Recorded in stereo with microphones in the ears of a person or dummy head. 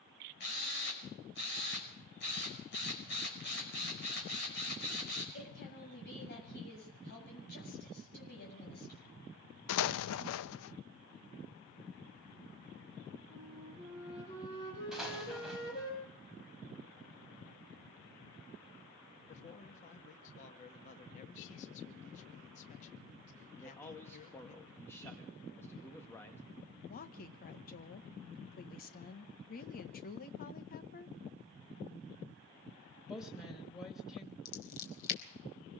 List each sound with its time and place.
0.4 s a drill: 60° left (ahead or behind), 5.5 m
5.3 s a woman speaking: 50° left (ahead or behind), 7.5 m
9.7 s an explosion: 75° left (ahead or behind), 0.6 m
13.3 s a flute: 20° left (ahead or behind), 6 m
14.9 s an explosion: 5° right (ahead or behind), 5 m
19.3 s a man speaking: 45° left (ahead or behind), 1.4 m
23.6 s a man speaking: 10° left (ahead or behind), 1.6 m
26.9 s a woman speaking: 40° left (ahead or behind), 1.3 m
33.1 s a woman speaking: 20° left (ahead or behind), 2.5 m
34.5 s scissors: 70° left (ahead or behind), 3 m